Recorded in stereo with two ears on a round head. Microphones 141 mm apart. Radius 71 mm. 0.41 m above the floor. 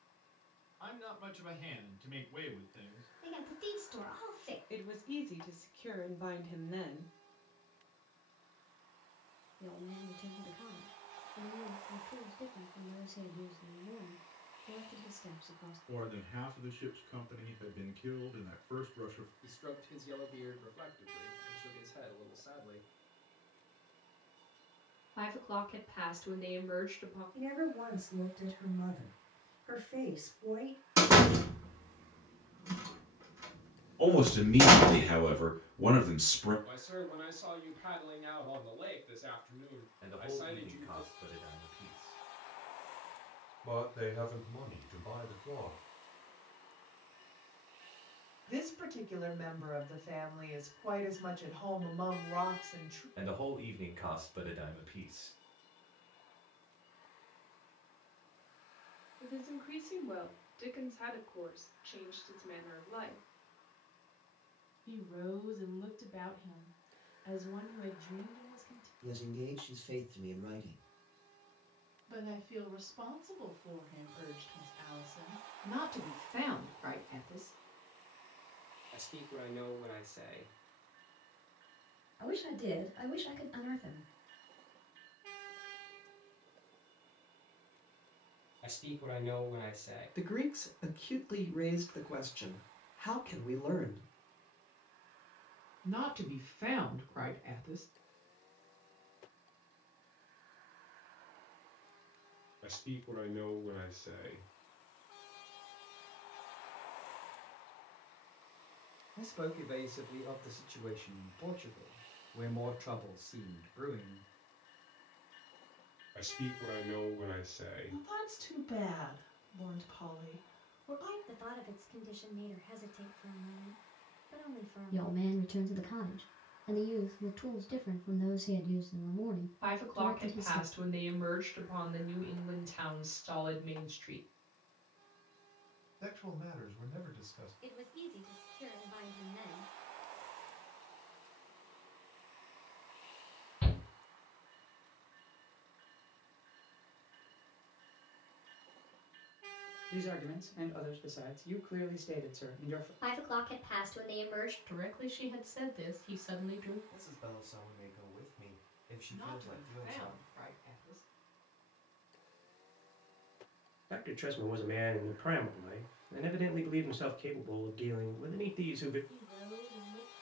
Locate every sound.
0.8 s a man speaking: 5° right (ahead or behind), 1.6 m
3.2 s a woman speaking: 5° right (ahead or behind), 1.3 m
4.7 s a woman speaking: 10° left (ahead or behind), 0.9 m
9.6 s a woman speaking: 15° left (ahead or behind), 0.8 m
15.9 s a man speaking: 35° right (ahead or behind), 1.3 m
19.4 s a man speaking: 20° left (ahead or behind), 1.2 m
25.2 s a woman speaking: 25° left (ahead or behind), 1.3 m
27.3 s a woman speaking: 35° right (ahead or behind), 1.7 m
31.0 s a door slam: 15° right (ahead or behind), 0.6 m
34.0 s a man speaking: 40° right (ahead or behind), 1.6 m
36.6 s a man speaking: 45° right (ahead or behind), 1.4 m
40.0 s a man speaking: 35° right (ahead or behind), 1.0 m
43.6 s a man speaking: 15° left (ahead or behind), 1.7 m
48.5 s a woman speaking: 20° right (ahead or behind), 1.5 m
53.2 s a man speaking: 35° right (ahead or behind), 1.0 m
59.2 s a woman speaking: 10° left (ahead or behind), 1.3 m
64.9 s a woman speaking: 20° left (ahead or behind), 1.0 m
69.0 s a man speaking: 35° right (ahead or behind), 0.9 m
72.1 s a woman speaking: 25° right (ahead or behind), 1.3 m
75.6 s a woman speaking: 20° right (ahead or behind), 1.5 m
78.9 s a man speaking: 15° right (ahead or behind), 0.8 m
82.2 s a woman speaking: 35° right (ahead or behind), 1.8 m
88.6 s a man speaking: 40° right (ahead or behind), 1.7 m
90.2 s a man speaking: 15° left (ahead or behind), 0.8 m
95.8 s a woman speaking: 15° right (ahead or behind), 1.3 m
102.6 s a man speaking: 30° right (ahead or behind), 1.5 m
109.2 s a man speaking: 10° right (ahead or behind), 1.4 m
116.2 s a man speaking: 25° right (ahead or behind), 1.7 m
117.9 s a woman speaking: 25° left (ahead or behind), 1.0 m
121.3 s a woman speaking: 20° right (ahead or behind), 0.8 m
124.9 s a woman speaking: 25° left (ahead or behind), 1.1 m
129.6 s a woman speaking: 20° right (ahead or behind), 1.4 m
136.0 s a man speaking: 30° right (ahead or behind), 1.7 m
137.6 s a woman speaking: 5° right (ahead or behind), 1.2 m
143.6 s a shout: 10° left (ahead or behind), 1.4 m
149.9 s a man speaking: 20° left (ahead or behind), 0.8 m
153.0 s a woman speaking: 25° left (ahead or behind), 1.1 m
154.7 s a woman speaking: 30° right (ahead or behind), 1.6 m
156.9 s a man speaking: 30° right (ahead or behind), 1.6 m
159.1 s a woman speaking: 40° right (ahead or behind), 1.6 m
163.9 s a man speaking: 25° right (ahead or behind), 0.8 m
169.1 s a woman speaking: 5° right (ahead or behind), 1.5 m